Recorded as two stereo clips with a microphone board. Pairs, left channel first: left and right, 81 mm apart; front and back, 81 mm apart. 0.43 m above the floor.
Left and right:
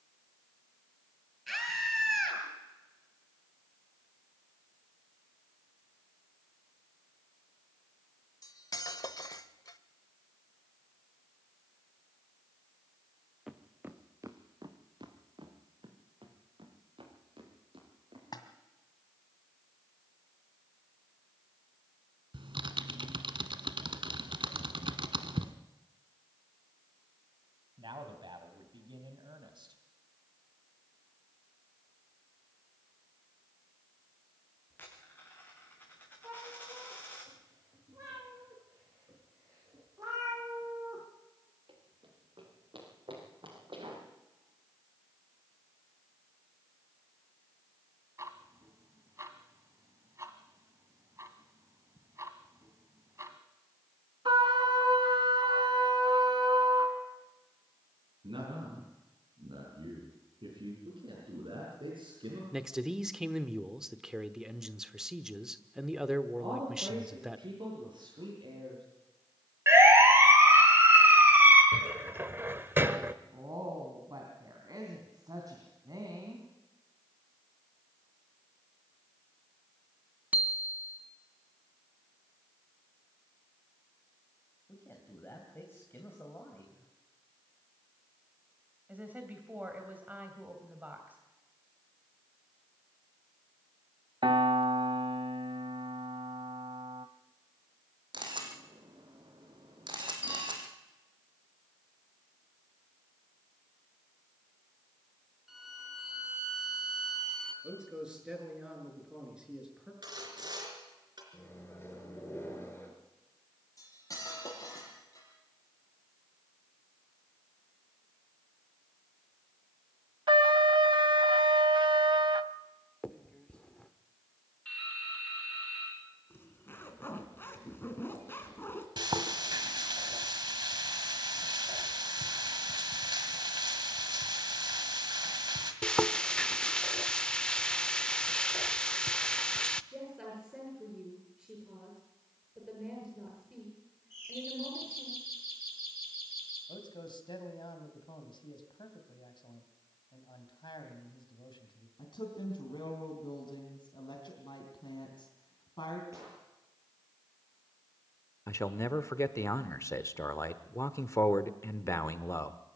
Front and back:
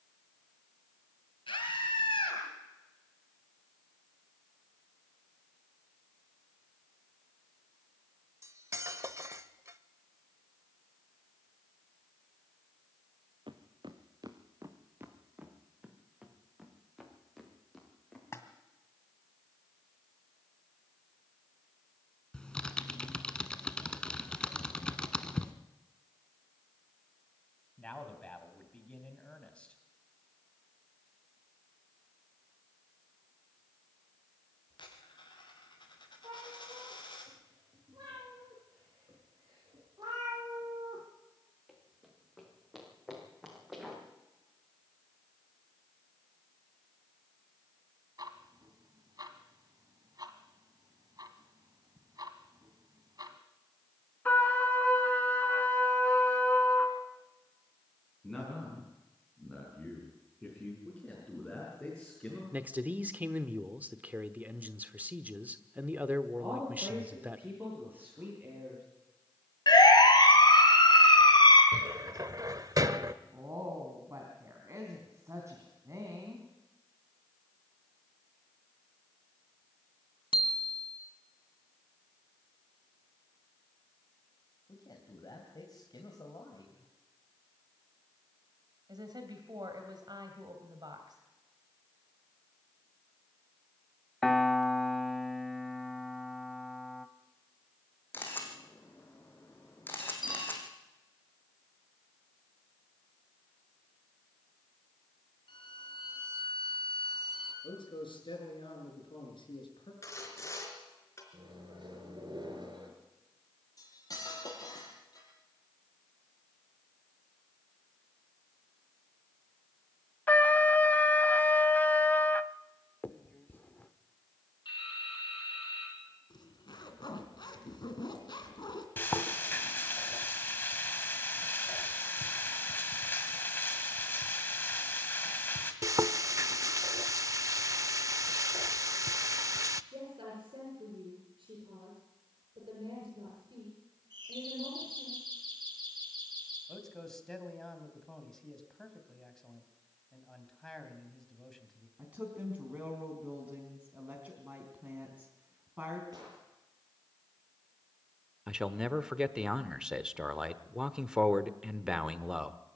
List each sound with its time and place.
1.5 s a scream: straight ahead, 8.5 m
8.4 s cutlery clinking: 130° left, 0.8 m
13.5 s footsteps: 175° right, 1.9 m; by 18.2 s 90° right, 7 m
18.3 s a splash: 55° left, 1.9 m
22.3 s typing on a keyboard: 80° right, 1.1 m
27.8 s a man speaking: 75° right, 2.5 m
34.7 s a dropped coin: 25° left, 5.5 m
36.2 s a cat meowing: 140° right, 9.5 m
41.7 s running footsteps: 95° right, 5.5 m
48.2 s ticking: 140° right, 1.7 m
54.2 s a trumpet: 70° right, 2.5 m
58.2 s a man speaking: 90° right, 5.5 m
60.9 s a man speaking: 85° right, 6.5 m
62.5 s a man speaking: 160° right, 1.0 m
66.4 s a man speaking: 115° right, 9.5 m
69.7 s a siren: 30° right, 4.5 m; by 71.6 s 20° right, 5 m
71.7 s a cupboard door: 150° right, 0.9 m
73.3 s a woman speaking: 130° right, 3 m
80.3 s a bicycle bell: 20° right, 2 m
84.7 s a man speaking: 30° left, 3 m
88.9 s a woman speaking: 155° right, 3 m
94.2 s a piano: 85° right, 1.0 m
98.1 s a camera shutter: 70° right, 3.5 m
100.0 s cutlery clinking: 155° right, 10 m
105.5 s a violin: 5° right, 3.5 m
107.6 s a man speaking: 10° right, 7 m
110.0 s sawing: 55° right, 4.5 m
111.3 s a microwave: 155° left, 5 m
113.8 s cutlery clinking: 45° left, 6.5 m
120.3 s a trumpet: 70° right, 0.6 m
123.0 s a finger snap: 30° left, 1.0 m
124.7 s dripping: 10° left, 8.5 m
126.3 s a zipper: 25° left, 2 m
129.0 s frying: 65° right, 1.8 m
135.8 s frying: 165° left, 0.5 m
139.9 s a woman speaking: 170° right, 8 m
144.1 s a doorbell: 150° right, 10 m
146.7 s a man speaking: 85° left, 3 m
152.0 s a woman speaking: 110° left, 3.5 m
156.1 s an explosion: 140° right, 8.5 m
158.5 s a man speaking: 105° left, 0.9 m